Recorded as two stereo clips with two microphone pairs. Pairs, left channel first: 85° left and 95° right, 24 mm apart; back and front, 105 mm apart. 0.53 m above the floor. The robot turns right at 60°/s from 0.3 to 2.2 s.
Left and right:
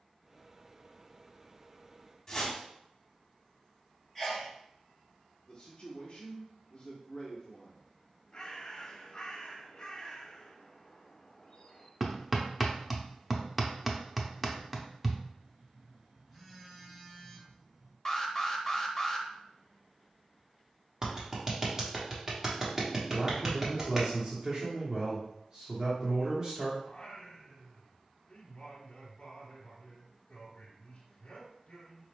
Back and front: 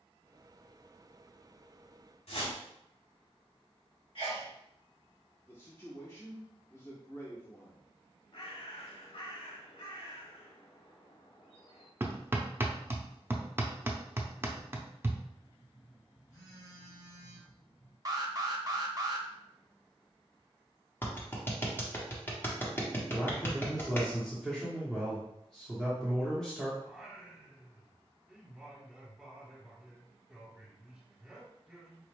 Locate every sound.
2.3 s a whoosh: 160° left, 1.3 m
4.2 s a sneeze: 175° left, 2 m
5.5 s a man speaking: 125° left, 0.9 m
8.3 s a bird: 145° left, 0.8 m
12.0 s hammering: 25° right, 0.5 m
15.4 s a phone buzzing: 160° right, 1.4 m
18.1 s an alarm: 25° left, 0.6 m
21.0 s a clap: 130° right, 1.0 m
23.1 s a man speaking: 105° right, 1.0 m
26.8 s singing: 85° left, 1.5 m